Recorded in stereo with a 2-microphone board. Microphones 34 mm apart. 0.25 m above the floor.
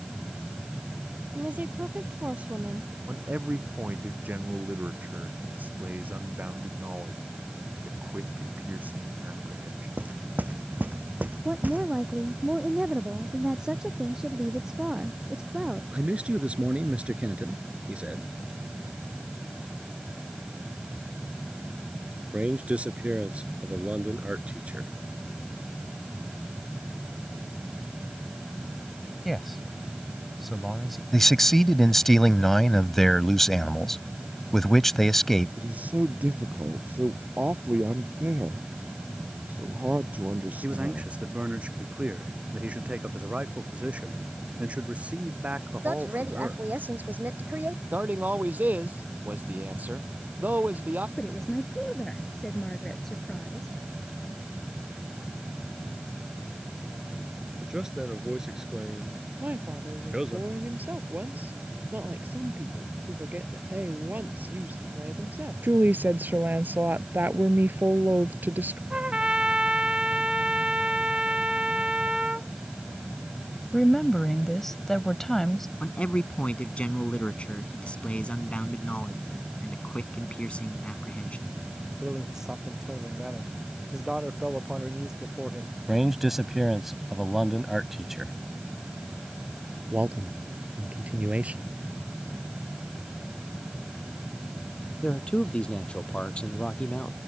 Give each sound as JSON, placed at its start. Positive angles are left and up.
{"t": 1.4, "sound": "a woman speaking", "side_deg": -50}
{"t": 3.1, "sound": "a man speaking", "side_deg": -60}
{"t": 10.0, "sound": "knocking", "side_deg": -65}
{"t": 11.4, "sound": "a woman speaking", "side_deg": -25}
{"t": 15.9, "sound": "a man speaking", "side_deg": -40}
{"t": 22.3, "sound": "a man speaking", "side_deg": -45}
{"t": 29.2, "sound": "a man speaking", "side_deg": 0}
{"t": 31.1, "sound": "a man speaking", "side_deg": 10}
{"t": 35.6, "sound": "a man speaking", "side_deg": -55}
{"t": 40.6, "sound": "a man speaking", "side_deg": -45}
{"t": 45.8, "sound": "a woman speaking", "side_deg": -65}
{"t": 47.9, "sound": "a man speaking", "side_deg": -60}
{"t": 51.2, "sound": "a woman speaking", "side_deg": 15}
{"t": 57.6, "sound": "a man speaking", "side_deg": -15}
{"t": 59.4, "sound": "a woman speaking", "side_deg": -65}
{"t": 65.6, "sound": "a woman speaking", "side_deg": -70}
{"t": 68.9, "sound": "a trumpet", "side_deg": -30}
{"t": 73.7, "sound": "a woman speaking", "side_deg": 10}
{"t": 75.8, "sound": "a man speaking", "side_deg": 35}
{"t": 82.0, "sound": "a man speaking", "side_deg": -10}
{"t": 85.9, "sound": "a man speaking", "side_deg": -10}
{"t": 89.9, "sound": "a man speaking", "side_deg": -45}
{"t": 95.0, "sound": "a man speaking", "side_deg": 30}